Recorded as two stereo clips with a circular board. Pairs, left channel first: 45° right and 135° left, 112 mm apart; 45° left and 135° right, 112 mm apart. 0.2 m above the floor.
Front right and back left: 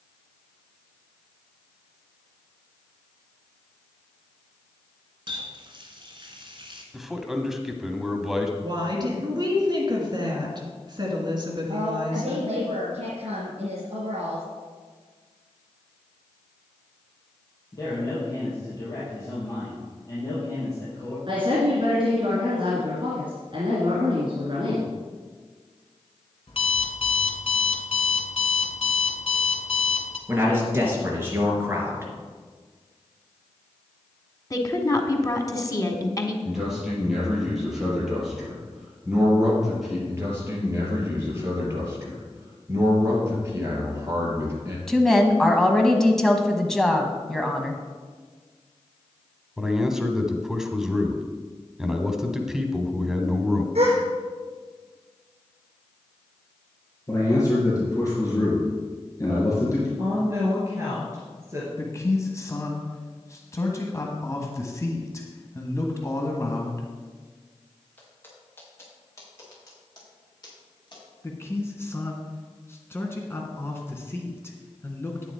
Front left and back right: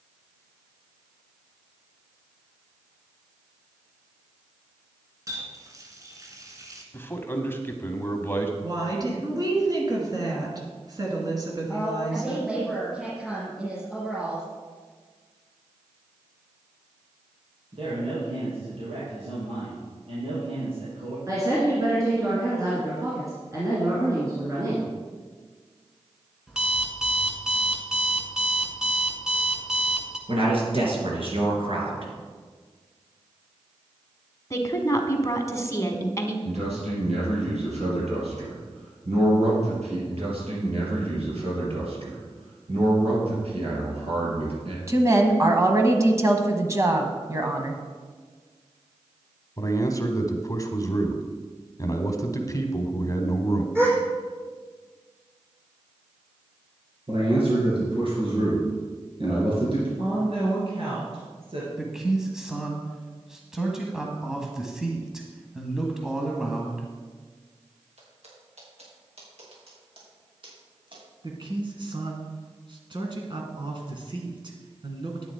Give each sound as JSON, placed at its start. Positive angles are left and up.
{"t": 5.3, "sound": "a running tap", "azimuth_deg": 170, "distance_m": 1.6}
{"t": 6.9, "sound": "a man speaking", "azimuth_deg": 50, "distance_m": 1.1}
{"t": 8.6, "sound": "a woman speaking", "azimuth_deg": 180, "distance_m": 3.0}
{"t": 11.7, "sound": "a woman speaking", "azimuth_deg": 145, "distance_m": 4.5}
{"t": 17.7, "sound": "a man speaking", "azimuth_deg": -100, "distance_m": 4.5}
{"t": 21.3, "sound": "a woman speaking", "azimuth_deg": 170, "distance_m": 2.0}
{"t": 26.5, "sound": "an alarm clock", "azimuth_deg": -55, "distance_m": 1.5}
{"t": 30.3, "sound": "a man speaking", "azimuth_deg": -160, "distance_m": 3.5}
{"t": 34.5, "sound": "a woman speaking", "azimuth_deg": -5, "distance_m": 1.3}
{"t": 36.5, "sound": "a man speaking", "azimuth_deg": -140, "distance_m": 5.0}
{"t": 40.1, "sound": "a man speaking", "azimuth_deg": -160, "distance_m": 4.0}
{"t": 44.9, "sound": "a woman speaking", "azimuth_deg": -125, "distance_m": 1.3}
{"t": 49.6, "sound": "a man speaking", "azimuth_deg": 55, "distance_m": 1.1}
{"t": 53.8, "sound": "a gasp", "azimuth_deg": 160, "distance_m": 3.0}
{"t": 57.1, "sound": "a man speaking", "azimuth_deg": -100, "distance_m": 4.0}
{"t": 60.0, "sound": "a woman speaking", "azimuth_deg": -160, "distance_m": 3.0}
{"t": 61.8, "sound": "a man speaking", "azimuth_deg": -55, "distance_m": 1.4}
{"t": 68.0, "sound": "footsteps", "azimuth_deg": -120, "distance_m": 5.0}
{"t": 71.2, "sound": "a man speaking", "azimuth_deg": -105, "distance_m": 2.0}